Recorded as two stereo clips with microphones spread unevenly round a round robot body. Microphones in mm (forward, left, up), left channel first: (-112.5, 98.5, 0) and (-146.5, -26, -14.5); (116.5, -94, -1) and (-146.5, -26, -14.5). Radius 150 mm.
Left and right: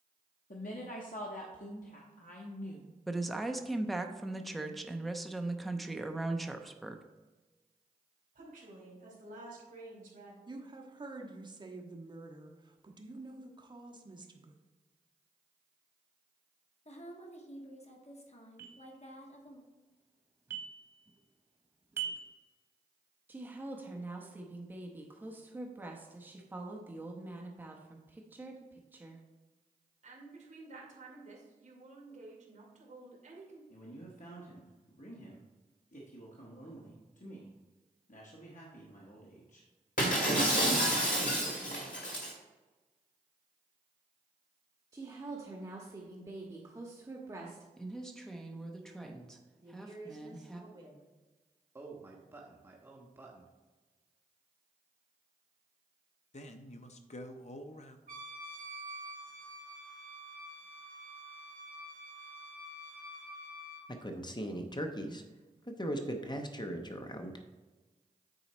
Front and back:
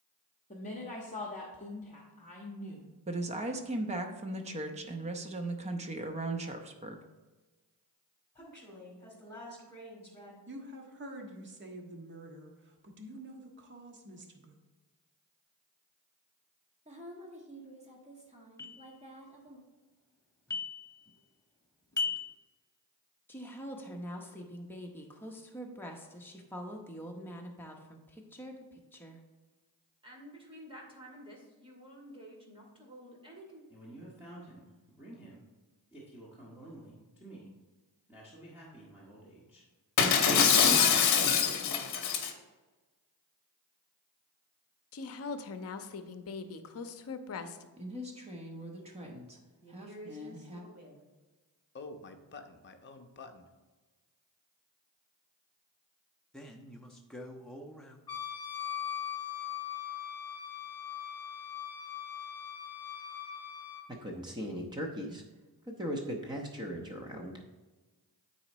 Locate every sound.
0.5 s a woman speaking: 50° left, 0.8 m
3.1 s a woman speaking: 175° left, 0.6 m
8.3 s a woman speaking: 95° right, 2 m
10.5 s a woman speaking: 155° right, 1.3 m
16.9 s a woman speaking: 100° left, 1.4 m
18.6 s a bell: 55° right, 0.5 m
23.3 s a woman speaking: 90° right, 0.8 m
30.0 s a woman speaking: 125° right, 2 m
33.7 s a man speaking: 85° left, 1.2 m
40.0 s breaking glass: 25° left, 0.8 m
44.9 s a woman speaking: 40° right, 0.7 m
47.8 s a woman speaking: 170° left, 1.1 m
49.6 s a woman speaking: 160° right, 3 m
51.8 s a man speaking: 45° right, 0.7 m
56.3 s a man speaking: 75° left, 0.6 m
58.1 s a trumpet: 90° right, 2 m
63.9 s a man speaking: 110° left, 0.7 m